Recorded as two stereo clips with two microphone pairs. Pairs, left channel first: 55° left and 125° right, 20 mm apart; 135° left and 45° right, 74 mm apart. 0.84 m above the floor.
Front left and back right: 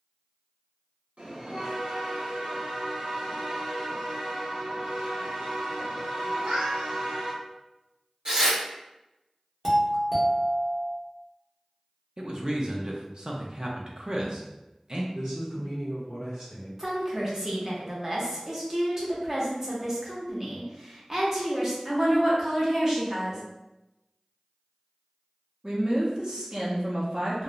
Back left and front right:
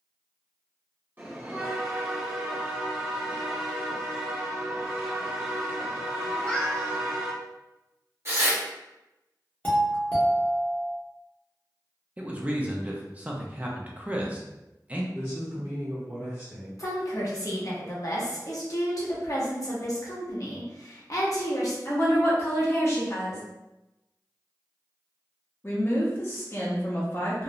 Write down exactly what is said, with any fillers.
It was reasoned if something happened to Chris, and This is the meaning of what I say. Some courtesy, nevertheless, is due to the presence of this company, and to your... I wonder what colored hair she has. Remove the skin from a five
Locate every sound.
1.2 s a bell: 105° right, 0.6 m
6.3 s a cat meowing: 150° right, 0.7 m
8.2 s tearing paper: 85° right, 1.4 m
9.6 s a doorbell: 170° left, 1.1 m
12.2 s a man speaking: 100° right, 0.5 m
15.1 s a man speaking: 95° right, 1.7 m
16.8 s a woman speaking: 165° left, 0.8 m
21.9 s a woman speaking: 170° left, 0.9 m
25.6 s a woman speaking: 175° right, 0.9 m